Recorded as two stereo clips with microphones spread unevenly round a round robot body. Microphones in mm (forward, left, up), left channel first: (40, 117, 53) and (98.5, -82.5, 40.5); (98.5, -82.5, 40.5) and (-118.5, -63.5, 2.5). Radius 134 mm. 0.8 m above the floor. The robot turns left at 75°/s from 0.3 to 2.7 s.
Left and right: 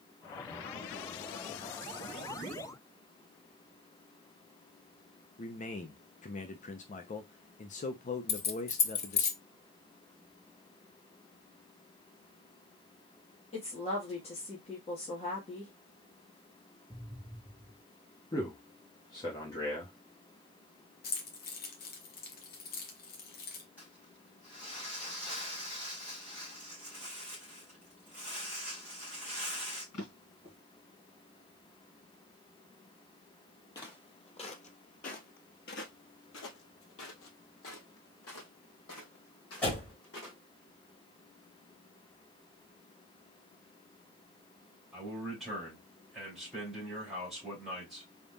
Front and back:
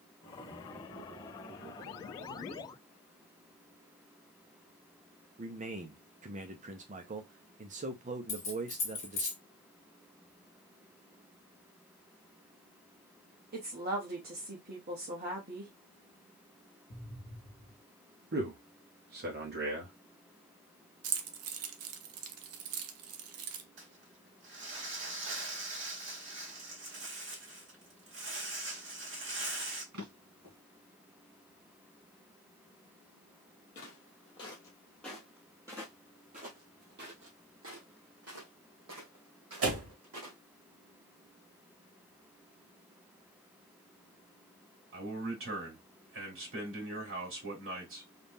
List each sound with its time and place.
5.4 s a man speaking: 150° left, 0.6 m
8.3 s keys jangling: 65° left, 0.8 m
13.5 s a woman speaking: 165° left, 1.3 m
16.9 s an explosion: 15° left, 1.2 m
18.3 s a man speaking: straight behind, 1.3 m
21.0 s keys jangling: 160° left, 0.6 m
23.8 s crumpling: 155° right, 2 m
29.9 s a drawer: 145° left, 2.5 m
33.8 s footsteps: 40° left, 1.4 m; by 40.4 s 145° left, 3 m
39.6 s a door slam: 170° right, 2.5 m
44.9 s a man speaking: 160° right, 3 m